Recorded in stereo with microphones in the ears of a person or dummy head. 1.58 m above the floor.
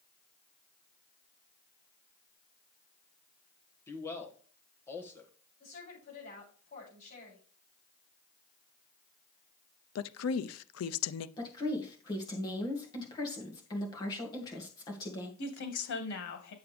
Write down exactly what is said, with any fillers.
Do well, also. The servant put it out, port and sherry. But grief cleaves to na- But grief cleaves to names and persons and the partial interests of today. You think so now,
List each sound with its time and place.
3.9 s a man speaking: 15° left (ahead or behind), 1.7 m
5.6 s a woman speaking: 45° left (ahead or behind), 7 m
9.9 s a woman speaking: 75° left (ahead or behind), 0.6 m
11.4 s a woman speaking: 25° left (ahead or behind), 2.0 m
15.4 s a woman speaking: 70° left (ahead or behind), 1.6 m